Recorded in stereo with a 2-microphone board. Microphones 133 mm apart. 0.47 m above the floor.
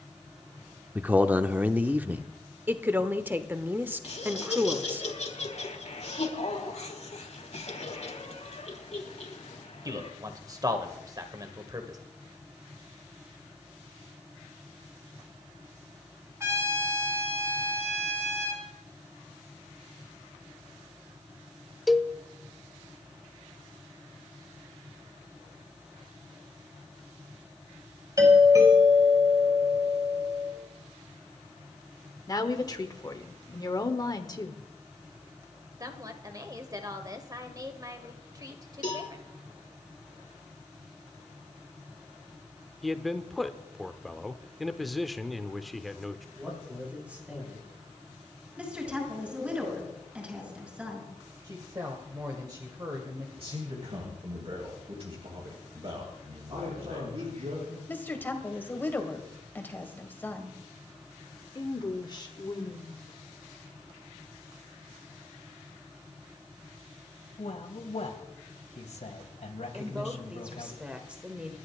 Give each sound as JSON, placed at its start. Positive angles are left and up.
{"t": 0.9, "sound": "a man speaking", "side_deg": -10, "distance_m": 0.7}
{"t": 2.7, "sound": "a woman speaking", "side_deg": -15, "distance_m": 0.9}
{"t": 4.0, "sound": "laughter", "side_deg": 55, "distance_m": 3.5}
{"t": 9.8, "sound": "a man speaking", "side_deg": -30, "distance_m": 1.7}
{"t": 16.4, "sound": "a trumpet", "side_deg": -20, "distance_m": 4.0}
{"t": 21.9, "sound": "a cowbell", "side_deg": 0, "distance_m": 0.6}
{"t": 28.2, "sound": "a doorbell", "side_deg": -25, "distance_m": 4.5}
{"t": 32.3, "sound": "a woman speaking", "side_deg": 30, "distance_m": 1.4}
{"t": 35.8, "sound": "a woman speaking", "side_deg": -25, "distance_m": 1.7}
{"t": 38.8, "sound": "a cowbell", "side_deg": 65, "distance_m": 4.5}
{"t": 42.8, "sound": "a man speaking", "side_deg": 0, "distance_m": 0.9}
{"t": 46.4, "sound": "a man speaking", "side_deg": -10, "distance_m": 9.5}
{"t": 48.6, "sound": "a woman speaking", "side_deg": -10, "distance_m": 6.5}
{"t": 51.4, "sound": "a woman speaking", "side_deg": -30, "distance_m": 1.9}
{"t": 53.4, "sound": "a man speaking", "side_deg": -45, "distance_m": 3.0}
{"t": 56.5, "sound": "a man speaking", "side_deg": -60, "distance_m": 7.0}
{"t": 57.9, "sound": "a woman speaking", "side_deg": 15, "distance_m": 2.0}
{"t": 61.5, "sound": "a woman speaking", "side_deg": 35, "distance_m": 1.4}
{"t": 67.4, "sound": "a man speaking", "side_deg": 55, "distance_m": 2.5}
{"t": 69.7, "sound": "a woman speaking", "side_deg": -10, "distance_m": 1.5}